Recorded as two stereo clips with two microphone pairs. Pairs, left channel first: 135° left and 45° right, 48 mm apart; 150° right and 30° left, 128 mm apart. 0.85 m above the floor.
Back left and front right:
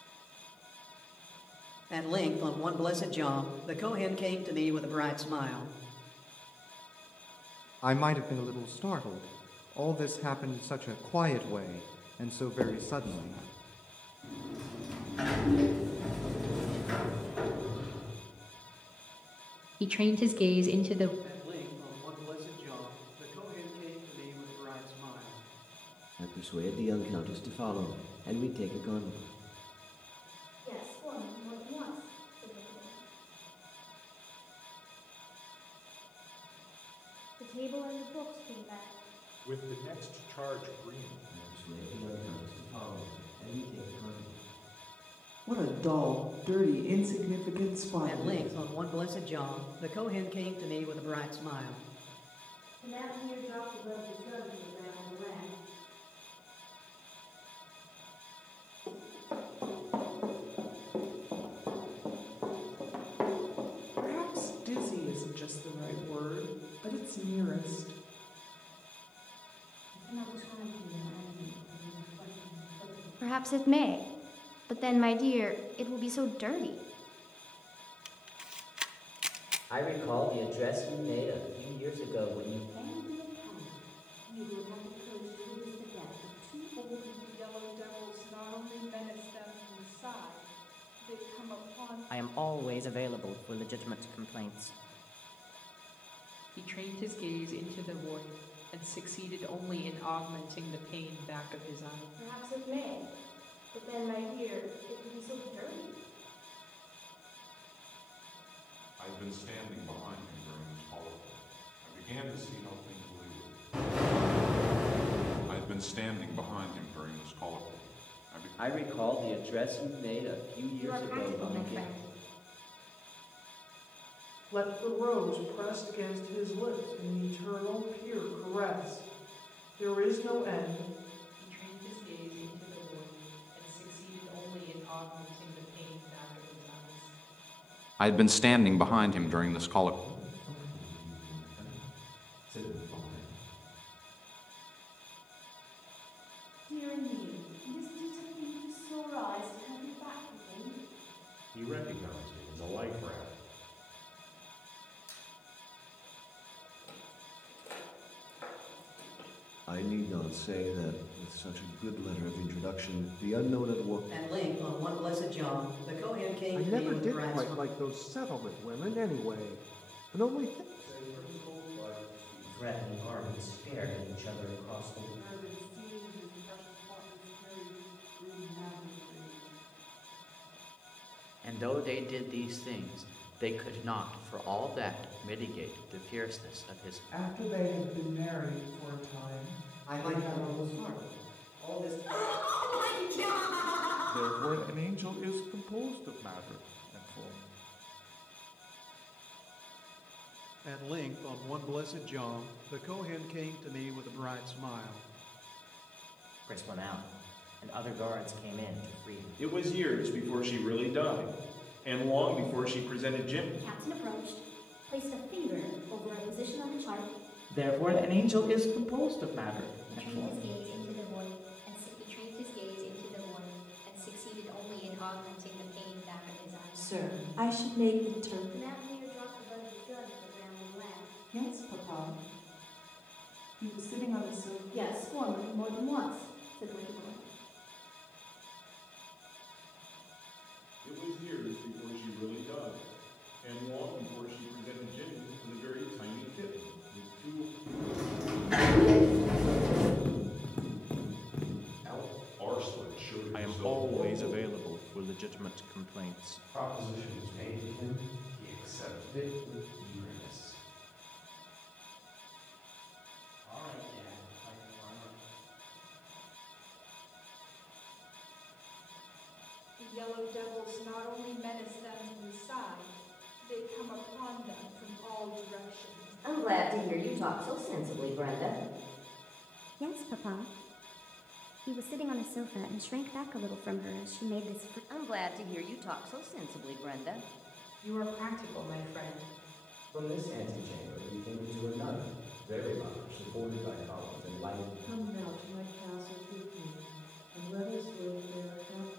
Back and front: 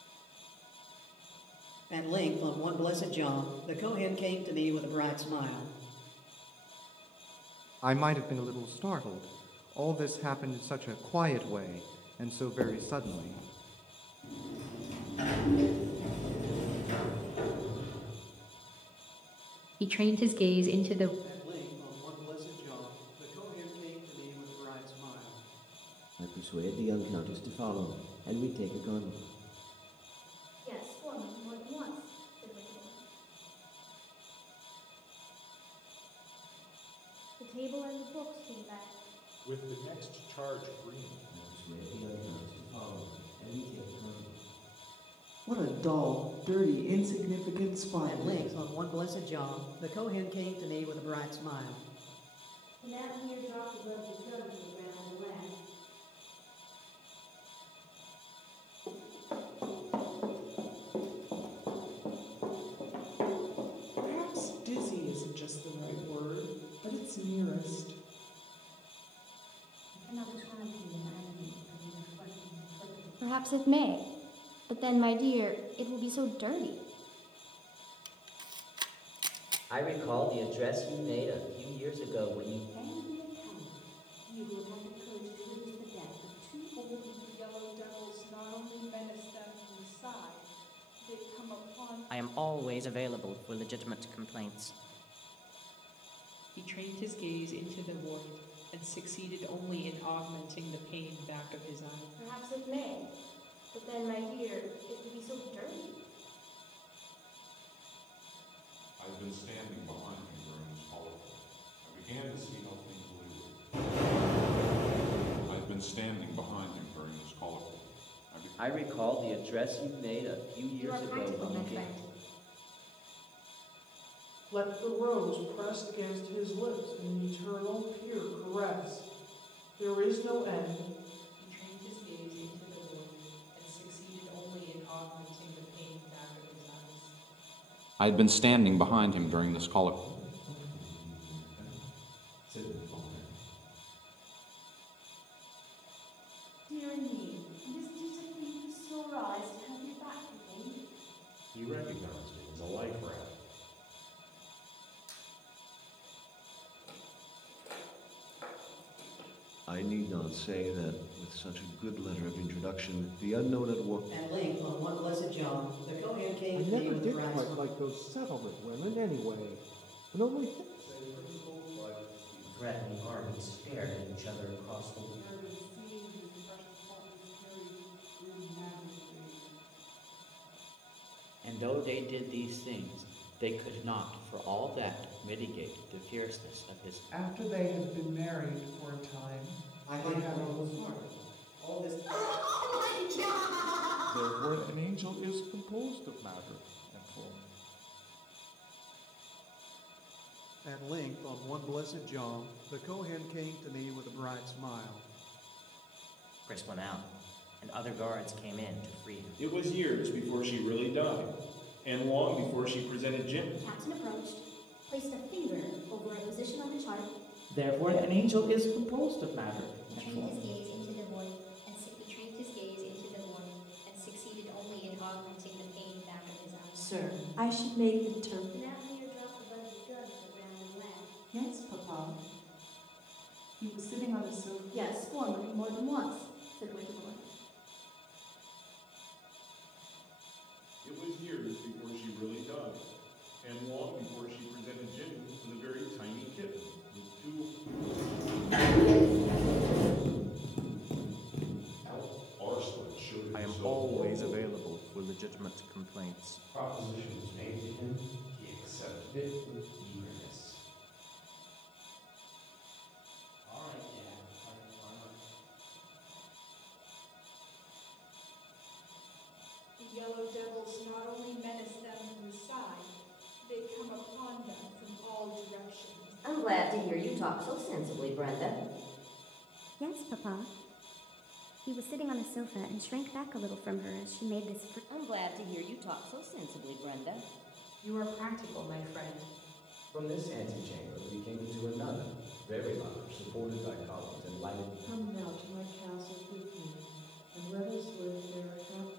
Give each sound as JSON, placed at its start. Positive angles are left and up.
{"t": 1.9, "sound": "a man speaking", "azimuth_deg": -145, "distance_m": 1.2}
{"t": 7.8, "sound": "a man speaking", "azimuth_deg": 95, "distance_m": 0.5}
{"t": 12.6, "sound": "a finger snap", "azimuth_deg": -120, "distance_m": 0.7}
{"t": 14.2, "sound": "a sliding door", "azimuth_deg": -140, "distance_m": 2.0}
{"t": 19.8, "sound": "a woman speaking", "azimuth_deg": -25, "distance_m": 0.8}
{"t": 21.2, "sound": "a man speaking", "azimuth_deg": -95, "distance_m": 2.5}
{"t": 26.2, "sound": "a man speaking", "azimuth_deg": 60, "distance_m": 0.7}
{"t": 30.6, "sound": "a woman speaking", "azimuth_deg": 120, "distance_m": 3.0}
{"t": 37.4, "sound": "a woman speaking", "azimuth_deg": 100, "distance_m": 1.2}
{"t": 39.5, "sound": "a man speaking", "azimuth_deg": 155, "distance_m": 1.8}
{"t": 41.3, "sound": "a man speaking", "azimuth_deg": -160, "distance_m": 6.0}
{"t": 45.5, "sound": "a woman speaking", "azimuth_deg": -30, "distance_m": 1.4}
{"t": 48.0, "sound": "a man speaking", "azimuth_deg": 170, "distance_m": 0.8}
{"t": 52.8, "sound": "a woman speaking", "azimuth_deg": 170, "distance_m": 5.5}
{"t": 58.9, "sound": "running footsteps", "azimuth_deg": -50, "distance_m": 3.0}
{"t": 64.0, "sound": "a woman speaking", "azimuth_deg": -175, "distance_m": 1.9}
{"t": 69.9, "sound": "a woman speaking", "azimuth_deg": 130, "distance_m": 6.5}
{"t": 73.2, "sound": "a woman speaking", "azimuth_deg": 60, "distance_m": 0.8}
{"t": 78.0, "sound": "a camera shutter", "azimuth_deg": 20, "distance_m": 0.5}
{"t": 79.7, "sound": "a man speaking", "azimuth_deg": 125, "distance_m": 3.5}
{"t": 82.7, "sound": "a woman speaking", "azimuth_deg": -85, "distance_m": 2.0}
{"t": 87.2, "sound": "a woman speaking", "azimuth_deg": -95, "distance_m": 2.5}
{"t": 92.1, "sound": "a man speaking", "azimuth_deg": 115, "distance_m": 0.6}
{"t": 96.6, "sound": "a woman speaking", "azimuth_deg": -175, "distance_m": 1.2}
{"t": 102.2, "sound": "a woman speaking", "azimuth_deg": -70, "distance_m": 3.5}
{"t": 109.0, "sound": "a man speaking", "azimuth_deg": -160, "distance_m": 4.5}
{"t": 113.7, "sound": "an explosion", "azimuth_deg": -125, "distance_m": 4.0}
{"t": 115.5, "sound": "a man speaking", "azimuth_deg": -120, "distance_m": 1.5}
{"t": 118.6, "sound": "a man speaking", "azimuth_deg": 100, "distance_m": 1.3}
{"t": 120.8, "sound": "a woman speaking", "azimuth_deg": -90, "distance_m": 3.0}
{"t": 124.5, "sound": "a woman speaking", "azimuth_deg": 160, "distance_m": 3.5}
{"t": 131.4, "sound": "a woman speaking", "azimuth_deg": -95, "distance_m": 4.5}
{"t": 138.0, "sound": "a man speaking", "azimuth_deg": 40, "distance_m": 0.5}
{"t": 140.0, "sound": "a man speaking", "azimuth_deg": 180, "distance_m": 4.0}
{"t": 146.7, "sound": "a woman speaking", "azimuth_deg": 145, "distance_m": 6.5}
{"t": 151.5, "sound": "a man speaking", "azimuth_deg": -10, "distance_m": 1.3}
{"t": 155.1, "sound": "a squeak", "azimuth_deg": 140, "distance_m": 3.0}
{"t": 159.7, "sound": "a man speaking", "azimuth_deg": 125, "distance_m": 1.0}
{"t": 164.1, "sound": "a man speaking", "azimuth_deg": -130, "distance_m": 5.0}
{"t": 166.6, "sound": "a man speaking", "azimuth_deg": 40, "distance_m": 0.6}
{"t": 170.7, "sound": "a man speaking", "azimuth_deg": -95, "distance_m": 4.0}
{"t": 172.4, "sound": "a man speaking", "azimuth_deg": 140, "distance_m": 4.0}
{"t": 175.1, "sound": "a woman speaking", "azimuth_deg": -140, "distance_m": 6.0}
{"t": 181.4, "sound": "a man speaking", "azimuth_deg": 35, "distance_m": 1.0}
{"t": 187.1, "sound": "a woman speaking", "azimuth_deg": 115, "distance_m": 4.5}
{"t": 189.9, "sound": "a man speaking", "azimuth_deg": -165, "distance_m": 4.5}
{"t": 192.1, "sound": "laughter", "azimuth_deg": 100, "distance_m": 2.0}
{"t": 194.1, "sound": "a man speaking", "azimuth_deg": -10, "distance_m": 0.9}
{"t": 200.6, "sound": "a man speaking", "azimuth_deg": -100, "distance_m": 0.7}
{"t": 206.5, "sound": "a man speaking", "azimuth_deg": -60, "distance_m": 1.4}
{"t": 209.4, "sound": "a man speaking", "azimuth_deg": -160, "distance_m": 2.0}
{"t": 213.5, "sound": "a woman speaking", "azimuth_deg": -90, "distance_m": 3.0}
{"t": 217.5, "sound": "a man speaking", "azimuth_deg": 20, "distance_m": 1.2}
{"t": 219.9, "sound": "a woman speaking", "azimuth_deg": -100, "distance_m": 4.5}
{"t": 222.0, "sound": "a woman speaking", "azimuth_deg": -170, "distance_m": 3.0}
{"t": 226.8, "sound": "a woman speaking", "azimuth_deg": -40, "distance_m": 2.5}
{"t": 228.5, "sound": "a woman speaking", "azimuth_deg": -150, "distance_m": 4.0}
{"t": 231.3, "sound": "a woman speaking", "azimuth_deg": 95, "distance_m": 1.9}
{"t": 234.7, "sound": "a woman speaking", "azimuth_deg": 115, "distance_m": 2.0}
{"t": 240.8, "sound": "a man speaking", "azimuth_deg": 110, "distance_m": 2.5}
{"t": 247.7, "sound": "a sliding door", "azimuth_deg": -120, "distance_m": 2.5}
{"t": 250.0, "sound": "tapping", "azimuth_deg": -165, "distance_m": 1.6}
{"t": 251.8, "sound": "a man speaking", "azimuth_deg": -115, "distance_m": 6.0}
{"t": 253.3, "sound": "a man speaking", "azimuth_deg": 10, "distance_m": 0.7}
{"t": 256.5, "sound": "a man speaking", "azimuth_deg": -150, "distance_m": 6.5}
{"t": 263.4, "sound": "a man speaking", "azimuth_deg": -130, "distance_m": 6.0}
{"t": 269.8, "sound": "a woman speaking", "azimuth_deg": -165, "distance_m": 3.0}
{"t": 276.2, "sound": "a woman speaking", "azimuth_deg": -75, "distance_m": 2.5}
{"t": 279.8, "sound": "a woman speaking", "azimuth_deg": -30, "distance_m": 0.6}
{"t": 284.9, "sound": "a woman speaking", "azimuth_deg": 25, "distance_m": 0.9}
{"t": 287.8, "sound": "a woman speaking", "azimuth_deg": 140, "distance_m": 3.0}
{"t": 289.9, "sound": "a man speaking", "azimuth_deg": -65, "distance_m": 2.5}
{"t": 294.8, "sound": "a woman speaking", "azimuth_deg": -55, "distance_m": 2.0}